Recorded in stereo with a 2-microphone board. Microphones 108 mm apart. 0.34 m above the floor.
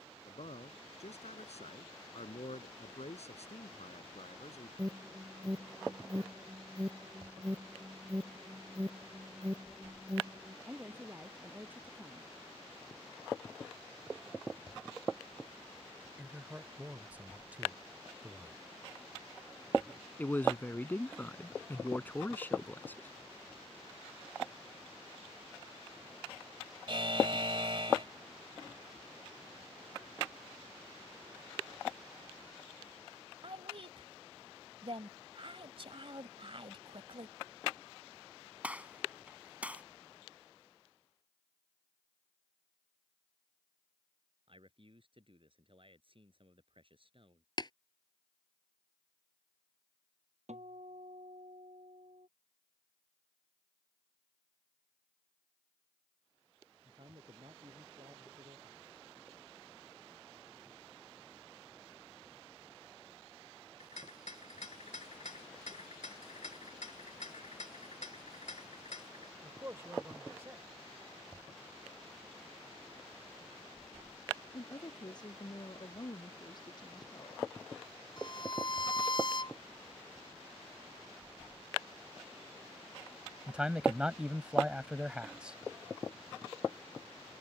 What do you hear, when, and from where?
0.3 s a man speaking: 70° left (ahead or behind)
4.8 s an alarm: 20° right (ahead or behind)
10.7 s a woman speaking: 15° right (ahead or behind)
16.2 s a man speaking: 15° right (ahead or behind)
20.2 s a man speaking: 15° left (ahead or behind)
26.9 s a buzzer: 50° right (ahead or behind)
33.4 s a woman speaking: 55° right (ahead or behind)
38.6 s a gunshot: 15° right (ahead or behind)
44.5 s a man speaking: 50° right (ahead or behind)
47.6 s tapping: 40° left (ahead or behind)
50.5 s a guitar: 85° right
56.9 s a man speaking: 40° right (ahead or behind)
63.8 s a rattle: 80° left
69.4 s a man speaking: 25° right (ahead or behind)
74.5 s a woman speaking: 40° left (ahead or behind)
78.2 s a violin: 40° left (ahead or behind)
83.5 s a man speaking: 10° right (ahead or behind)